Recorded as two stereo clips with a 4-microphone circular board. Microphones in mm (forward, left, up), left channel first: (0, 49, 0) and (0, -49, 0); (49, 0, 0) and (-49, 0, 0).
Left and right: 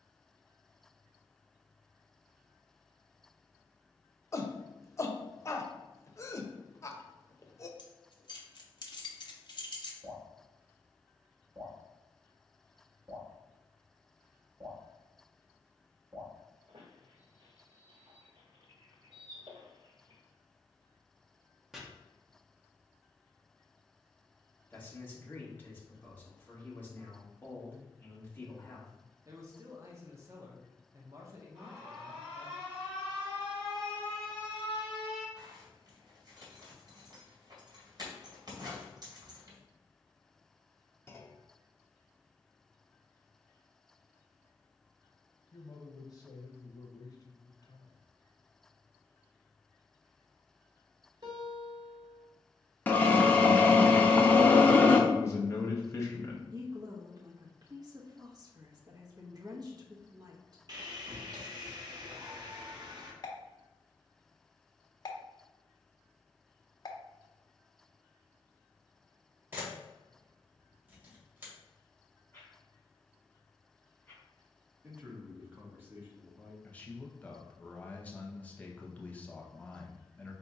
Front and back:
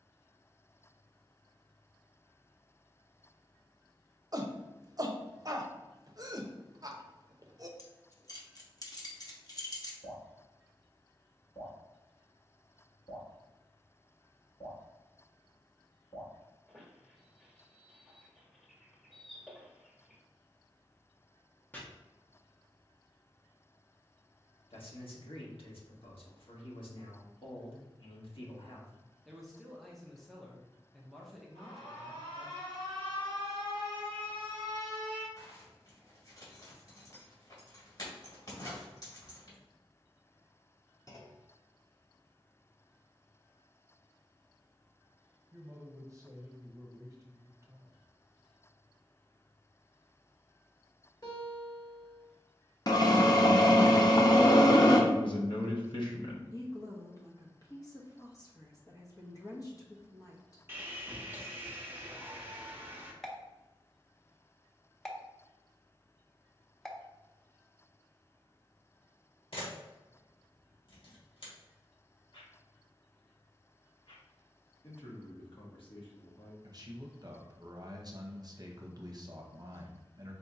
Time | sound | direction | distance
4.3 | a shout | 140° left | 0.6 m
7.8 | keys jangling | 50° left | 0.7 m
10.0 | dripping | 30° right | 2 m
16.7 | a squeak | 85° right | 1.1 m
21.7 | chopping | 15° right | 0.9 m
24.7 | a man speaking | 20° left | 1.4 m
29.2 | a man speaking | 85° right | 0.7 m
31.6 | an alarm | 5° right | 2 m
35.4 | a zipper | 40° right | 1.9 m
41.1 | a clunk | 35° left | 0.6 m
45.5 | a man speaking | 135° left | 0.8 m
51.2 | a guitar | 45° right | 1.6 m
52.9 | a drill | 25° left | 0.6 m
55.1 | a man speaking | 30° left | 0.7 m
56.5 | a woman speaking | 50° right | 0.8 m
60.7 | sawing | 115° right | 0.9 m
63.2 | a pop | 85° left | 0.6 m
69.5 | a camera shutter | 20° right | 1.8 m
72.3 | a whoosh | 20° left | 2 m
74.8 | a man speaking | 20° right | 1.5 m
76.6 | a man speaking | 160° left | 0.8 m